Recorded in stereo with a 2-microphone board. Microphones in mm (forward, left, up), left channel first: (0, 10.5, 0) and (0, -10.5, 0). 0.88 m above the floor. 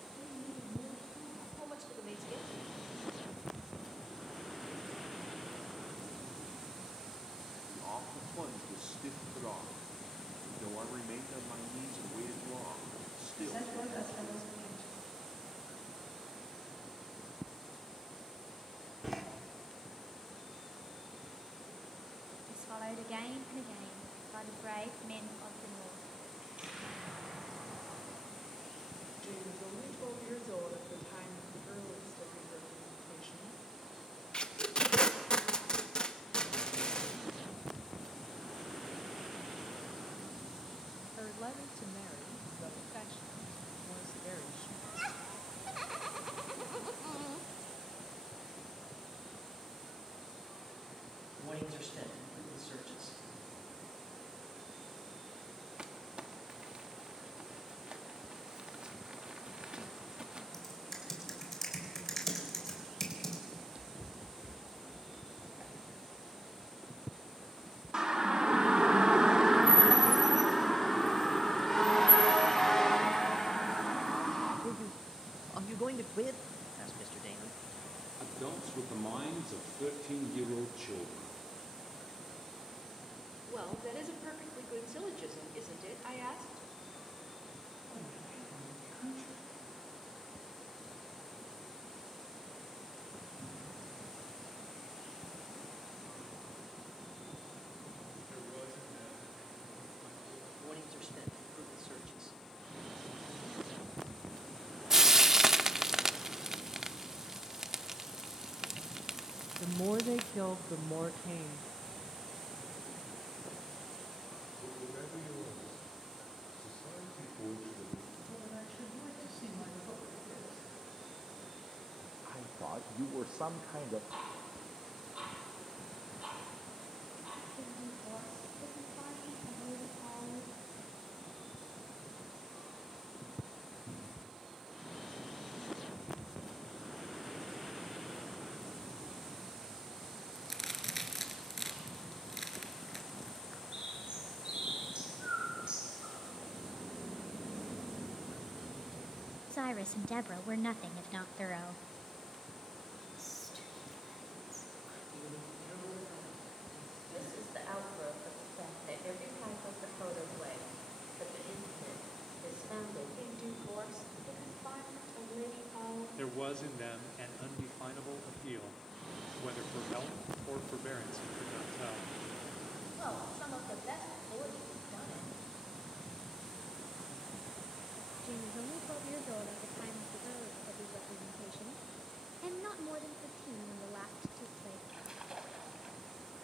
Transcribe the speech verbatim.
How much do the mates get? The awful plunge was stiff put off. Though I remained on my knees and waited long, still. Is followed again and again by the brave men of the North. Jane was only twelve years old at the time of the earliest of these representations. Her letter to Mary, though affectionate, was very short. Warnings are spent with searches. Going to quit? Asked Mister Damon. Adults with the minds of thirteen-year-old children. Well, that is a perfectly good syllogism, isn't it? I asked. Warnings are spent for the searches. The more they killed, the more came. Whatever you want, society fortunately. Well, I should like to see my book. I thought you were some kind of. Cyrus and Deborah were nothing if not thorough. This is the outgrowth of the fact that every type of the photoplay, but the infinite, is founded in due course in the refinement of Lady Powell. There was in them an undefinable appeal, whether for help or forbearance, he could not tell. Well, some of the best poetry was done it. Jane was only twelve years old at the time of the earliest of these representations, and not more than fifteen when the last took place.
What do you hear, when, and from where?
0.2 s a woman speaking: 20° left (ahead or behind), 7.5 m
1.6 s a man speaking: 15° right (ahead or behind), 3.5 m
7.7 s a man speaking: 40° right (ahead or behind), 1.9 m
13.4 s a woman speaking: 70° left (ahead or behind), 5 m
19.0 s a door slam: 5° left (ahead or behind), 1.9 m
22.5 s a woman speaking: 45° right (ahead or behind), 1.4 m
26.4 s an explosion: 65° right (ahead or behind), 8.5 m
29.2 s a woman speaking: 30° left (ahead or behind), 3.5 m
34.3 s tape being pulled: 55° left (ahead or behind), 1.3 m
41.2 s a woman speaking: 55° left (ahead or behind), 0.7 m
44.8 s laughter: 15° right (ahead or behind), 0.7 m
51.4 s a man speaking: 20° right (ahead or behind), 6 m
55.8 s crumpling: 45° right (ahead or behind), 1.4 m
60.5 s typing on a keyboard: 25° left (ahead or behind), 3.5 m
63.5 s running footsteps: 50° right (ahead or behind), 1.9 m; by 67.8 s 75° right (ahead or behind), 4.5 m
67.9 s a siren: 40° right (ahead or behind), 2 m; by 74.5 s 20° left (ahead or behind), 8 m
74.6 s a man speaking: 30° left (ahead or behind), 0.7 m
78.2 s a man speaking: 25° right (ahead or behind), 1.7 m
83.5 s a woman speaking: 40° right (ahead or behind), 2.5 m
87.8 s a woman speaking: centre (ahead or behind), 10 m
93.4 s a cupboard door: 25° right (ahead or behind), 7.5 m
98.3 s a man speaking: 20° right (ahead or behind), 9 m
100.6 s a man speaking: 35° right (ahead or behind), 2 m
104.9 s frying: 25° right (ahead or behind), 0.5 m
109.6 s a woman speaking: 30° right (ahead or behind), 0.6 m
114.5 s a man speaking: 75° left (ahead or behind), 3.5 m
118.1 s a man speaking: 5° right (ahead or behind), 8 m
122.0 s a man speaking: 70° right (ahead or behind), 0.8 m
124.1 s ticking: 55° right (ahead or behind), 6.5 m
127.6 s a woman speaking: 55° left (ahead or behind), 2 m
133.9 s a cupboard door: 10° right (ahead or behind), 4.5 m
140.3 s a crack: 10° left (ahead or behind), 2 m
143.7 s a bird: 60° right (ahead or behind), 5 m
146.2 s a sliding door: 5° right (ahead or behind), 0.5 m
149.5 s a woman speaking: 55° left (ahead or behind), 0.7 m
153.2 s whispering: 10° left (ahead or behind), 3.5 m
155.1 s a man speaking: centre (ahead or behind), 8 m
157.1 s a woman speaking: 70° right (ahead or behind), 4.5 m
163.2 s a woman speaking: 40° right (ahead or behind), 3 m
166.2 s a man speaking: 40° left (ahead or behind), 1.4 m
173.0 s a woman speaking: 50° left (ahead or behind), 4.5 m
178.2 s a woman speaking: 25° right (ahead or behind), 0.5 m
184.9 s a splash: 40° right (ahead or behind), 1.8 m